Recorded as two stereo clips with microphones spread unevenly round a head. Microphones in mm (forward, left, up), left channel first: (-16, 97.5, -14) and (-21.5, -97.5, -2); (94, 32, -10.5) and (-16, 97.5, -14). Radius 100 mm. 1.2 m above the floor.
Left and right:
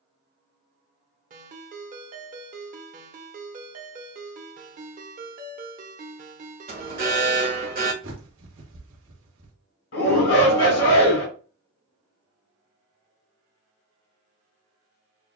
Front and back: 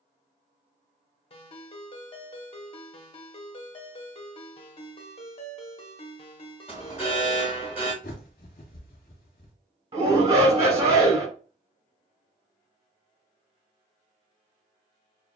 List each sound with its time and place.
1.3 s a ringtone: 65° right, 1.0 m
6.7 s an alarm: 130° right, 1.3 m
8.0 s a bird: 65° right, 1.7 m
9.9 s a shout: 110° left, 3 m